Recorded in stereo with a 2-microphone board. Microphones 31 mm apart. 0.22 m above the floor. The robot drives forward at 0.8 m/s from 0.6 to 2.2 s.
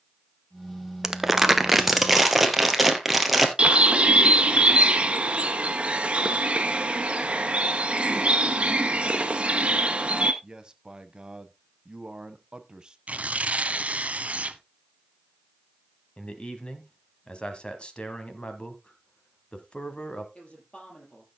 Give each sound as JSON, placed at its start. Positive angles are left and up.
{"t": 1.0, "sound": "crumpling", "side_deg": -15, "distance_m": 0.7}
{"t": 3.6, "sound": "a bird", "side_deg": -35, "distance_m": 1.4}
{"t": 10.4, "sound": "a man speaking", "side_deg": -25, "distance_m": 1.2}
{"t": 13.1, "sound": "tearing paper", "side_deg": -45, "distance_m": 0.7}
{"t": 16.2, "sound": "a man speaking", "side_deg": 35, "distance_m": 1.6}
{"t": 20.4, "sound": "a woman speaking", "side_deg": 35, "distance_m": 5.5}